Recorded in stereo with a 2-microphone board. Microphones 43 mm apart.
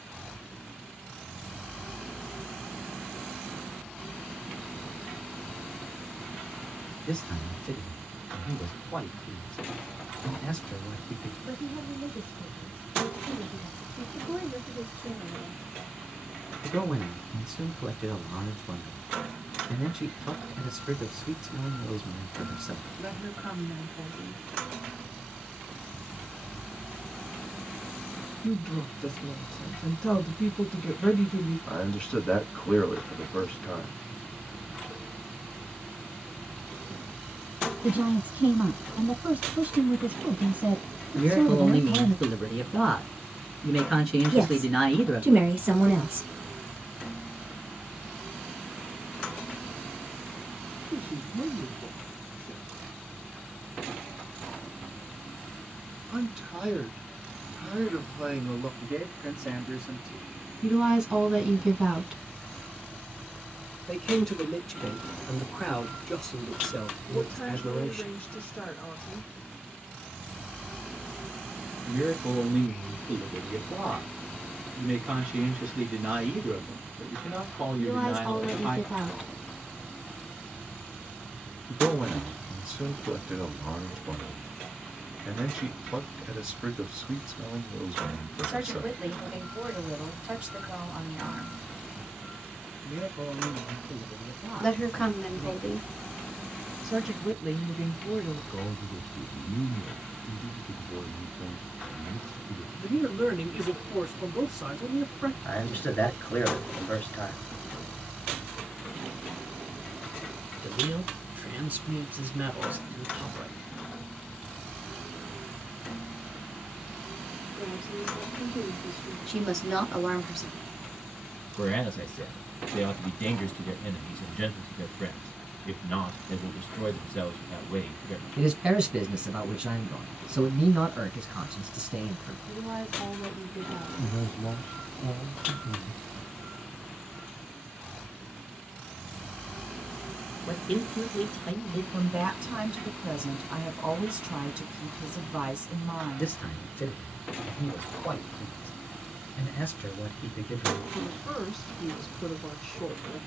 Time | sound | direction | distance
7.1 | a man speaking | 20° left (ahead or behind) | 1.8 m
11.4 | a woman speaking | 25° right (ahead or behind) | 1.3 m
14.2 | a woman speaking | 40° right (ahead or behind) | 2 m
16.6 | a man speaking | 10° right (ahead or behind) | 1.1 m
23.0 | a woman speaking | 30° right (ahead or behind) | 2 m
28.4 | a woman speaking | 20° left (ahead or behind) | 1.0 m
31.7 | a man speaking | 25° left (ahead or behind) | 1.1 m
37.8 | a woman speaking | 35° right (ahead or behind) | 1.4 m
41.1 | a man speaking | 5° right (ahead or behind) | 2 m
44.3 | a woman speaking | 35° right (ahead or behind) | 1.9 m
50.9 | a man speaking | 30° right (ahead or behind) | 1.6 m
56.1 | a man speaking | 15° right (ahead or behind) | 1.2 m
58.8 | a man speaking | 20° right (ahead or behind) | 1.4 m
60.6 | a woman speaking | 15° right (ahead or behind) | 1.3 m
63.9 | a man speaking | 10° left (ahead or behind) | 1.1 m
67.1 | a woman speaking | 30° left (ahead or behind) | 1.4 m
71.9 | a man speaking | 15° right (ahead or behind) | 1.6 m
77.8 | a woman speaking | 10° right (ahead or behind) | 1.1 m
81.7 | a man speaking | 10° right (ahead or behind) | 1.6 m
88.5 | a woman speaking | 25° right (ahead or behind) | 2 m
92.8 | a man speaking | 25° right (ahead or behind) | 1.6 m
94.6 | a woman speaking | 10° left (ahead or behind) | 1.4 m
96.8 | a woman speaking | 5° right (ahead or behind) | 2 m
98.5 | a man speaking | 15° left (ahead or behind) | 2.0 m
102.8 | a man speaking | 5° right (ahead or behind) | 1.5 m
105.5 | a man speaking | 45° left (ahead or behind) | 1.6 m
110.6 | a man speaking | 40° right (ahead or behind) | 1.3 m
117.6 | a woman speaking | 20° right (ahead or behind) | 2 m
119.3 | a woman speaking | 5° left (ahead or behind) | 1.3 m
121.6 | a man speaking | 25° left (ahead or behind) | 1.6 m
128.4 | a man speaking | 20° right (ahead or behind) | 1.2 m
132.5 | a woman speaking | 45° right (ahead or behind) | 2 m
134.0 | a man speaking | 45° left (ahead or behind) | 2 m
140.5 | a man speaking | 30° left (ahead or behind) | 1.3 m
141.9 | a woman speaking | 25° right (ahead or behind) | 1.3 m
146.2 | a man speaking | 45° left (ahead or behind) | 1.6 m
150.9 | a woman speaking | 5° left (ahead or behind) | 1.0 m